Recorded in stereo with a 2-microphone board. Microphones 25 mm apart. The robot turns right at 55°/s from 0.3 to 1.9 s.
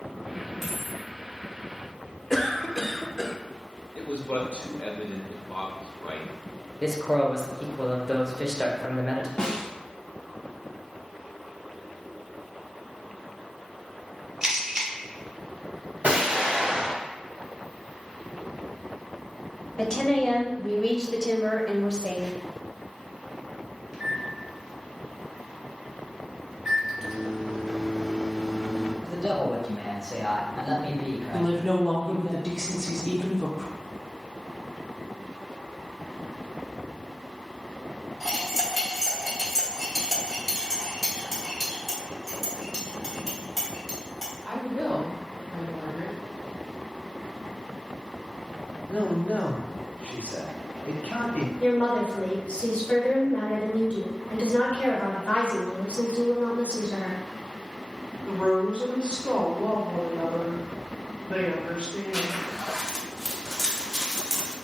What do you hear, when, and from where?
0.6 s a dropped coin: 10° left (ahead or behind), 1.2 m; by 1.0 s 5° right (ahead or behind), 1.2 m
2.3 s a cough: 10° left (ahead or behind), 0.6 m
4.0 s a man speaking: 70° left (ahead or behind), 0.7 m
6.8 s a man speaking: 15° right (ahead or behind), 0.7 m
9.4 s a snare drum: 30° left (ahead or behind), 1.1 m
14.4 s a camera shutter: 25° right (ahead or behind), 0.7 m
16.0 s an explosion: 80° right, 1.4 m
19.8 s a woman speaking: 25° left (ahead or behind), 0.7 m
23.9 s a microwave: 20° right (ahead or behind), 0.5 m
29.1 s a man speaking: 25° left (ahead or behind), 0.7 m
31.3 s a woman speaking: 10° right (ahead or behind), 0.6 m
38.2 s cutlery clinking: 5° right (ahead or behind), 1.6 m
44.5 s a woman speaking: 55° right (ahead or behind), 1.6 m
48.9 s a man speaking: 85° left, 0.9 m
51.6 s a woman speaking: 80° left, 1.0 m
58.3 s a woman speaking: 45° left (ahead or behind), 1.0 m
62.1 s a zipper: 15° right (ahead or behind), 0.7 m